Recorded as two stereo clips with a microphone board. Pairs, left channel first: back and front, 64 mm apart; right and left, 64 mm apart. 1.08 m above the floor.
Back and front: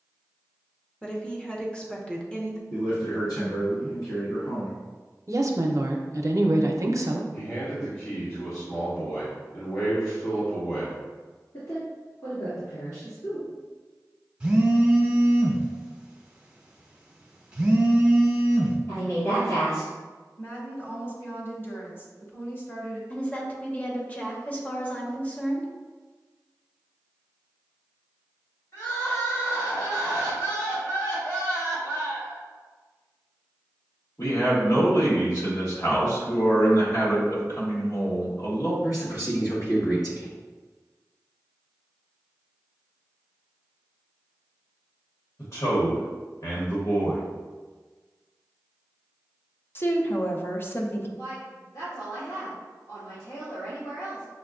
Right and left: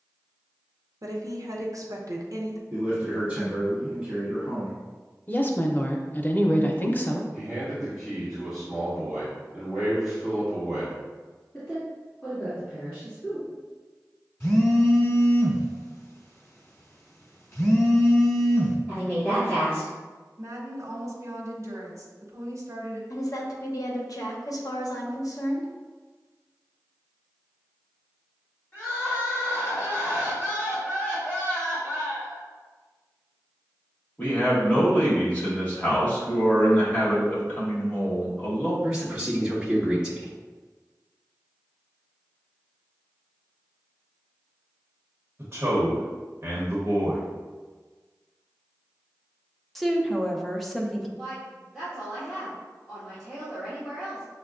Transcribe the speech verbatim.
But if he had expected anyth You lifted her tenderly and carried her home. Yes, my lord, at any rate I think so. He handed the key to a small boy and waved Philip away. But then, what about the parachute spook? Having made that fast. Maddened almost beyond endurance, the pony started And is that to be the end of Jack as far as I'm concerned? We have no ladies in this house who are in the habit of coming home alone. First, the proceedings will appear Greek to me. The Toad and the Boy. Soon, however, something Why, that's all I have. On my tail or anywhere else.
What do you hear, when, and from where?
1.0 s a woman speaking: 105° left, 0.7 m
2.7 s a man speaking: 160° left, 1.6 m
5.3 s a woman speaking: 35° right, 0.6 m
7.3 s a man speaking: 170° right, 1.4 m
11.5 s a woman speaking: 165° right, 1.9 m
14.4 s a phone buzzing: 70° right, 0.9 m
18.9 s a woman speaking: 145° right, 1.8 m
20.4 s a woman speaking: 125° left, 1.1 m
23.1 s a woman speaking: 115° right, 0.8 m
28.7 s crying: 155° right, 1.9 m
34.2 s a man speaking: 155° right, 1.7 m
38.8 s a man speaking: 170° left, 1.9 m
45.4 s a man speaking: 145° left, 1.1 m
49.8 s a woman speaking: 175° right, 0.5 m
51.2 s a woman speaking: 175° right, 1.8 m